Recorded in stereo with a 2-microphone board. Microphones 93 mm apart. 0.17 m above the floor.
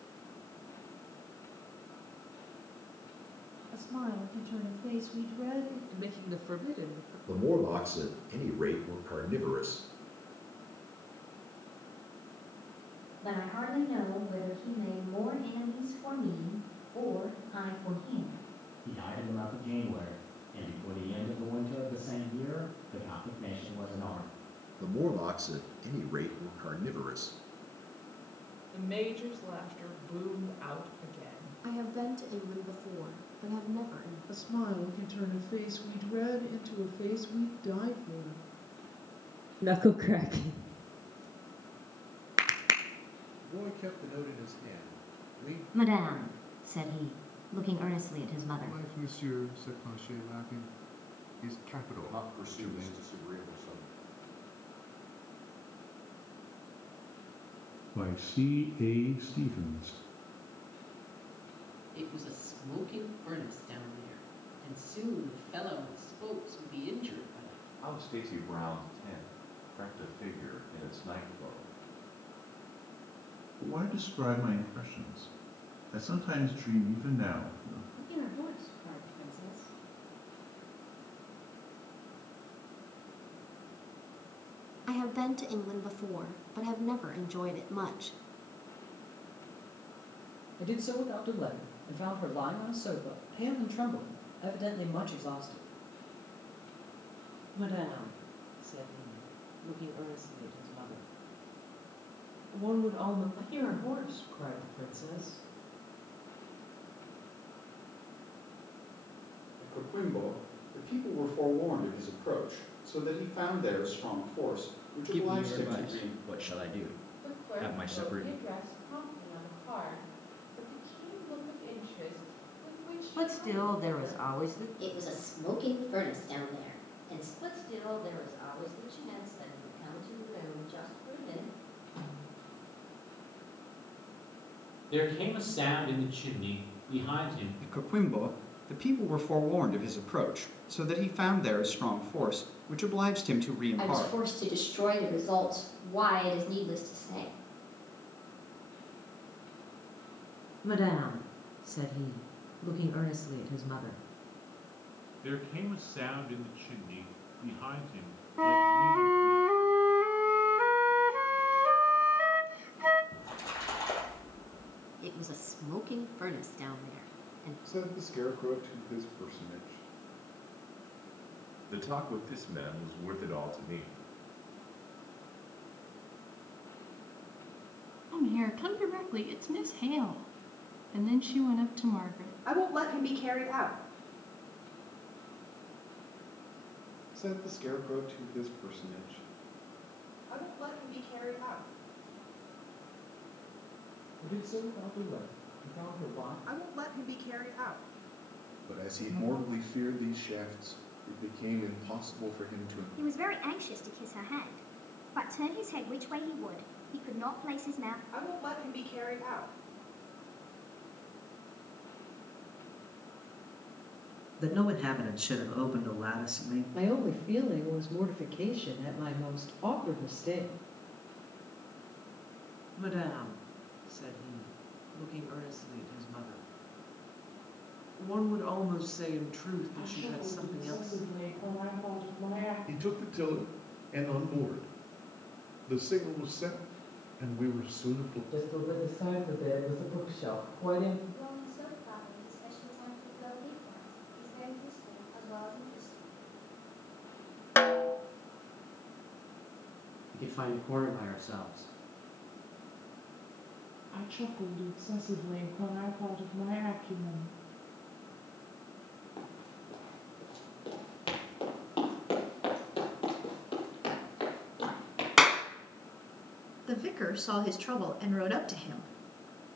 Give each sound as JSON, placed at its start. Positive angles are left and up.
{"t": 3.7, "sound": "a woman speaking", "side_deg": -30, "distance_m": 4.5}
{"t": 5.9, "sound": "a woman speaking", "side_deg": -45, "distance_m": 1.4}
{"t": 7.3, "sound": "a man speaking", "side_deg": -30, "distance_m": 3.5}
{"t": 13.2, "sound": "a woman speaking", "side_deg": 70, "distance_m": 8.0}
{"t": 18.9, "sound": "a man speaking", "side_deg": 20, "distance_m": 5.5}
{"t": 24.8, "sound": "a man speaking", "side_deg": -40, "distance_m": 1.9}
{"t": 28.7, "sound": "a woman speaking", "side_deg": -5, "distance_m": 5.0}
{"t": 31.6, "sound": "a woman speaking", "side_deg": -35, "distance_m": 2.0}
{"t": 34.3, "sound": "a woman speaking", "side_deg": 45, "distance_m": 1.8}
{"t": 39.6, "sound": "a crack", "side_deg": -45, "distance_m": 1.0}
{"t": 43.4, "sound": "a man speaking", "side_deg": -35, "distance_m": 2.5}
{"t": 45.7, "sound": "a woman speaking", "side_deg": -20, "distance_m": 1.5}
{"t": 48.7, "sound": "a man speaking", "side_deg": 15, "distance_m": 1.1}
{"t": 51.9, "sound": "a man speaking", "side_deg": -45, "distance_m": 4.0}
{"t": 58.0, "sound": "a man speaking", "side_deg": 30, "distance_m": 1.3}
{"t": 61.9, "sound": "a woman speaking", "side_deg": -20, "distance_m": 5.5}
{"t": 67.8, "sound": "a man speaking", "side_deg": 45, "distance_m": 4.5}
{"t": 73.6, "sound": "a man speaking", "side_deg": -40, "distance_m": 1.9}
{"t": 78.0, "sound": "a woman speaking", "side_deg": 60, "distance_m": 3.5}
{"t": 84.9, "sound": "a woman speaking", "side_deg": 0, "distance_m": 1.2}
{"t": 90.6, "sound": "a man speaking", "side_deg": 60, "distance_m": 3.5}
{"t": 97.5, "sound": "a woman speaking", "side_deg": -75, "distance_m": 3.5}
{"t": 103.4, "sound": "a woman speaking", "side_deg": 60, "distance_m": 5.0}
{"t": 109.6, "sound": "a man speaking", "side_deg": 80, "distance_m": 8.0}
{"t": 115.1, "sound": "a man speaking", "side_deg": -10, "distance_m": 2.5}
{"t": 117.2, "sound": "a woman speaking", "side_deg": 30, "distance_m": 6.5}
{"t": 123.2, "sound": "a woman speaking", "side_deg": 25, "distance_m": 1.4}
{"t": 124.8, "sound": "a woman speaking", "side_deg": 75, "distance_m": 5.5}
{"t": 127.4, "sound": "a woman speaking", "side_deg": 75, "distance_m": 5.5}
{"t": 132.0, "sound": "a snare drum", "side_deg": 60, "distance_m": 5.5}
{"t": 134.9, "sound": "a man speaking", "side_deg": 75, "distance_m": 5.0}
{"t": 137.6, "sound": "a man speaking", "side_deg": 0, "distance_m": 1.6}
{"t": 143.8, "sound": "a woman speaking", "side_deg": 45, "distance_m": 5.5}
{"t": 150.6, "sound": "a woman speaking", "side_deg": 50, "distance_m": 1.5}
{"t": 155.2, "sound": "a man speaking", "side_deg": -20, "distance_m": 1.8}
{"t": 158.4, "sound": "a flute", "side_deg": -20, "distance_m": 0.5}
{"t": 163.1, "sound": "a splash", "side_deg": 40, "distance_m": 4.5}
{"t": 165.0, "sound": "a woman speaking", "side_deg": -25, "distance_m": 1.2}
{"t": 167.7, "sound": "a man speaking", "side_deg": 35, "distance_m": 2.5}
{"t": 171.7, "sound": "a man speaking", "side_deg": -35, "distance_m": 2.5}
{"t": 178.1, "sound": "a woman speaking", "side_deg": -15, "distance_m": 1.0}
{"t": 182.4, "sound": "a woman speaking", "side_deg": -20, "distance_m": 5.0}
{"t": 187.2, "sound": "a man speaking", "side_deg": 10, "distance_m": 3.5}
{"t": 190.3, "sound": "a woman speaking", "side_deg": 75, "distance_m": 7.0}
{"t": 194.2, "sound": "a man speaking", "side_deg": 55, "distance_m": 2.5}
{"t": 196.5, "sound": "a woman speaking", "side_deg": -40, "distance_m": 1.6}
{"t": 198.7, "sound": "a man speaking", "side_deg": -60, "distance_m": 3.0}
{"t": 203.0, "sound": "a man speaking", "side_deg": -30, "distance_m": 1.3}
{"t": 208.1, "sound": "a woman speaking", "side_deg": 20, "distance_m": 5.0}
{"t": 214.4, "sound": "a man speaking", "side_deg": -10, "distance_m": 2.0}
{"t": 216.7, "sound": "a woman speaking", "side_deg": -15, "distance_m": 4.0}
{"t": 222.8, "sound": "a woman speaking", "side_deg": 5, "distance_m": 2.0}
{"t": 229.8, "sound": "a woman speaking", "side_deg": 65, "distance_m": 5.5}
{"t": 232.7, "sound": "a man speaking", "side_deg": -15, "distance_m": 3.5}
{"t": 238.3, "sound": "a man speaking", "side_deg": 55, "distance_m": 7.5}
{"t": 241.1, "sound": "a woman speaking", "side_deg": 80, "distance_m": 7.0}
{"t": 247.6, "sound": "a snare drum", "side_deg": 25, "distance_m": 0.6}
{"t": 250.1, "sound": "a man speaking", "side_deg": 30, "distance_m": 1.6}
{"t": 253.9, "sound": "a woman speaking", "side_deg": -10, "distance_m": 2.0}
{"t": 259.2, "sound": "running footsteps", "side_deg": 75, "distance_m": 4.0}
{"t": 265.2, "sound": "a clap", "side_deg": -5, "distance_m": 1.2}
{"t": 266.7, "sound": "a woman speaking", "side_deg": -5, "distance_m": 1.8}